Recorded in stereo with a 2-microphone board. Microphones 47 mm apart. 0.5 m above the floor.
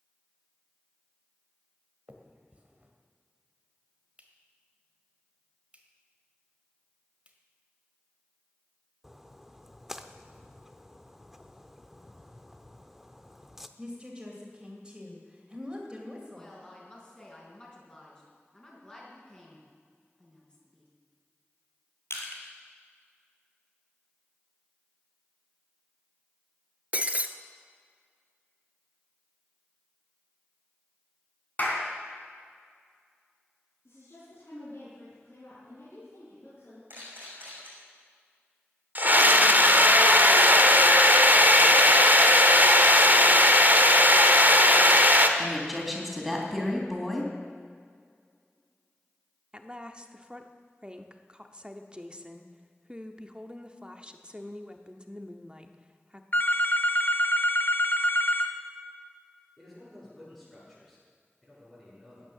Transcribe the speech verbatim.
Mister Joseph came too, and looked and whistled. Well, I must say I'm much obliged, and I'm glad you came, announced the bee. This is just the time of day for it to clear up, and I do think it looks a little... Any objections to that theory, boy? At last, the front rank caught sight of Jason, who, beholding the flash of so many weapons in the moonlight, had... It is one of those wooden structures. I don't know whether you know them.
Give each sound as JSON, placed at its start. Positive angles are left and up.
{"t": 2.1, "sound": "a finger snap", "side_deg": -25, "distance_m": 1.7}
{"t": 9.0, "sound": "a splash", "side_deg": -10, "distance_m": 0.7}
{"t": 13.8, "sound": "a woman speaking", "side_deg": -15, "distance_m": 2.5}
{"t": 16.3, "sound": "a woman speaking", "side_deg": 20, "distance_m": 4.0}
{"t": 22.1, "sound": "crushing", "side_deg": 65, "distance_m": 3.0}
{"t": 26.9, "sound": "breaking glass", "side_deg": -30, "distance_m": 0.7}
{"t": 31.6, "sound": "a clap", "side_deg": 35, "distance_m": 3.0}
{"t": 33.9, "sound": "a woman speaking", "side_deg": 60, "distance_m": 5.0}
{"t": 36.9, "sound": "a camera shutter", "side_deg": -40, "distance_m": 6.5}
{"t": 39.0, "sound": "a scream", "side_deg": -40, "distance_m": 1.3}
{"t": 45.4, "sound": "a woman speaking", "side_deg": 0, "distance_m": 3.5}
{"t": 49.5, "sound": "a woman speaking", "side_deg": -20, "distance_m": 0.9}
{"t": 56.3, "sound": "a phone ringing", "side_deg": 45, "distance_m": 1.0}
{"t": 59.6, "sound": "a man speaking", "side_deg": 10, "distance_m": 7.5}